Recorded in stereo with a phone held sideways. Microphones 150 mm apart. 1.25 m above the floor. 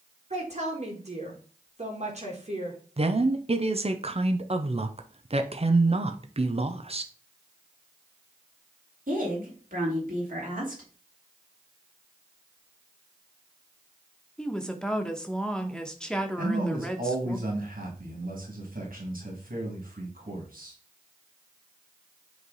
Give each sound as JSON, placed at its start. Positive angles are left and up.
{"t": 0.3, "sound": "a woman speaking", "side_deg": -50, "distance_m": 1.5}
{"t": 3.0, "sound": "a woman speaking", "side_deg": -45, "distance_m": 0.6}
{"t": 9.1, "sound": "a woman speaking", "side_deg": -65, "distance_m": 3.5}
{"t": 14.4, "sound": "a woman speaking", "side_deg": 5, "distance_m": 1.0}
{"t": 16.4, "sound": "a man speaking", "side_deg": -70, "distance_m": 2.0}